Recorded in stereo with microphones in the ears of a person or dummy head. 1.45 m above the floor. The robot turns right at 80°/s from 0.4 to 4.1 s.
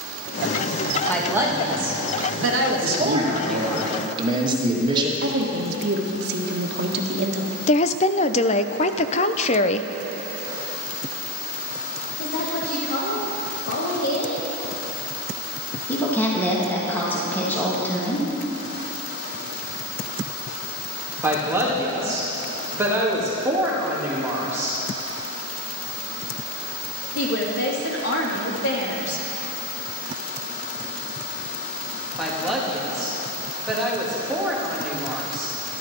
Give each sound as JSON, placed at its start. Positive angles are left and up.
{"t": 1.1, "sound": "a woman speaking", "azimuth_deg": 170, "distance_m": 1.8}
{"t": 2.8, "sound": "a man speaking", "azimuth_deg": -125, "distance_m": 2.0}
{"t": 5.2, "sound": "a woman speaking", "side_deg": -65, "distance_m": 1.4}
{"t": 7.7, "sound": "a woman speaking", "side_deg": 40, "distance_m": 0.6}
{"t": 12.2, "sound": "a woman speaking", "side_deg": 60, "distance_m": 1.8}
{"t": 15.9, "sound": "a woman speaking", "side_deg": 10, "distance_m": 2.5}
{"t": 21.2, "sound": "a woman speaking", "side_deg": -10, "distance_m": 2.5}
{"t": 27.1, "sound": "a woman speaking", "side_deg": 75, "distance_m": 2.0}
{"t": 32.2, "sound": "a woman speaking", "side_deg": -5, "distance_m": 2.5}